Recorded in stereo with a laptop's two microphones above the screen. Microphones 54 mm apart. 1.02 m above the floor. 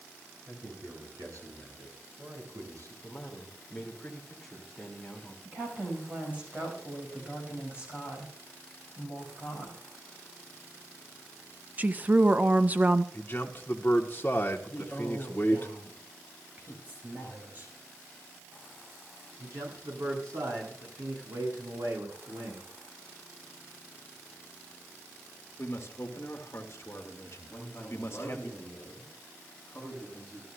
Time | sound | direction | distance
0.5 | a man speaking | 80° right | 5.5 m
3.0 | a man speaking | 5° left (ahead or behind) | 2.5 m
5.5 | a woman speaking | 25° right (ahead or behind) | 5 m
11.8 | a woman speaking | 30° right (ahead or behind) | 0.5 m
13.1 | a man speaking | 40° left (ahead or behind) | 1.0 m
14.7 | a man speaking | 35° right (ahead or behind) | 4.5 m
19.4 | a man speaking | 80° right | 9 m
25.6 | a man speaking | 55° left (ahead or behind) | 1.8 m
27.5 | a man speaking | 20° left (ahead or behind) | 7.5 m